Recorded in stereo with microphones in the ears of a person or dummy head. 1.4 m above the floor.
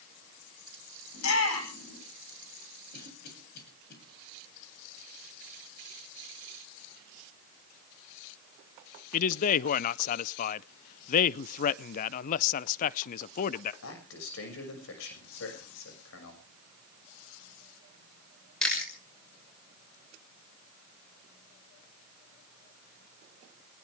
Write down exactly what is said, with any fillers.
It is they who are not satisfied. They who threaten that unless satisfaction is afforded them. Fact is stranger than fiction, certainly, said the Colonel.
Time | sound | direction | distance
1.1 | a shout | 80° left | 9.5 m
2.9 | a cough | 55° left (ahead or behind) | 9 m
9.1 | a man speaking | 45° left (ahead or behind) | 0.5 m
13.8 | a man speaking | 75° left (ahead or behind) | 6.5 m
18.6 | chewing | 5° left (ahead or behind) | 6 m